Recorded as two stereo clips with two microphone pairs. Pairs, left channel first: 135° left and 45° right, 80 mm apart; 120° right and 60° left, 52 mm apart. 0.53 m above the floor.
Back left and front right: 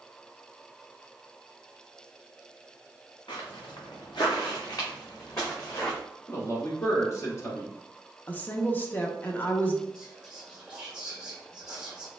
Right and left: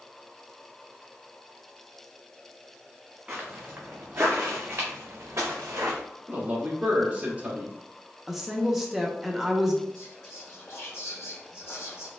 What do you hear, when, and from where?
3.3 s footsteps: 130° left, 1.7 m; by 6.0 s 75° left, 2.0 m
6.3 s a man speaking: 105° left, 1.2 m
8.3 s a woman speaking: 130° left, 0.6 m
9.9 s whispering: 120° right, 1.8 m